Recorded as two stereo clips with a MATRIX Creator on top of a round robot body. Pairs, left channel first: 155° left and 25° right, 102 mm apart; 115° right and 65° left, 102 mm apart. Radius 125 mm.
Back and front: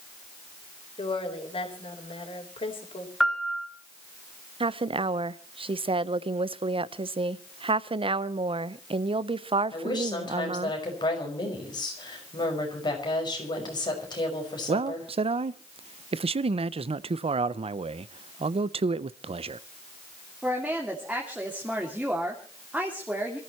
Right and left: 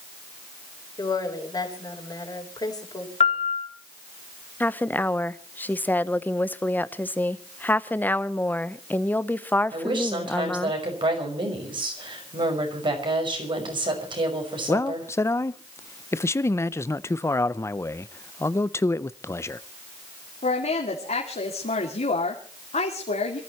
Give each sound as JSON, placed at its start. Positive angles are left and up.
{"t": 1.0, "sound": "a woman speaking", "azimuth_deg": -165, "distance_m": 4.0}
{"t": 3.2, "sound": "a piano", "azimuth_deg": -115, "distance_m": 3.0}
{"t": 4.6, "sound": "a woman speaking", "azimuth_deg": -40, "distance_m": 0.9}
{"t": 9.7, "sound": "a woman speaking", "azimuth_deg": 110, "distance_m": 5.5}
{"t": 14.7, "sound": "a man speaking", "azimuth_deg": -45, "distance_m": 0.5}
{"t": 20.4, "sound": "a woman speaking", "azimuth_deg": -100, "distance_m": 2.5}